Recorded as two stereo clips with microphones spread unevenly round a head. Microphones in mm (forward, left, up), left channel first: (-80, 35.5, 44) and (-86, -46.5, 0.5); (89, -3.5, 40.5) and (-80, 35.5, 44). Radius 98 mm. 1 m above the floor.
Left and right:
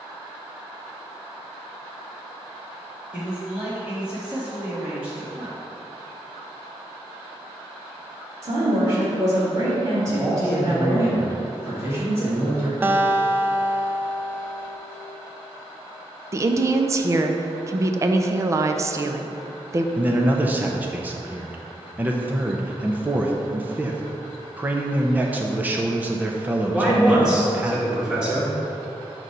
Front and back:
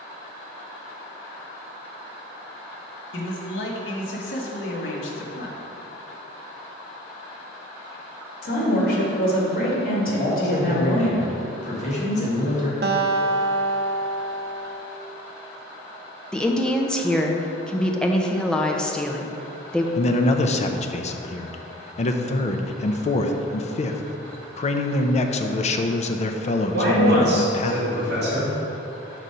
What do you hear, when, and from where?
3.1 s a man speaking: 20° right, 1.3 m
8.4 s a woman speaking: 50° right, 1.9 m
10.1 s a man speaking: 55° right, 1.6 m
12.8 s a guitar: 175° left, 0.5 m
16.3 s a woman speaking: 95° right, 0.6 m
19.9 s a man speaking: 55° right, 0.6 m
26.7 s a man speaking: 165° right, 2 m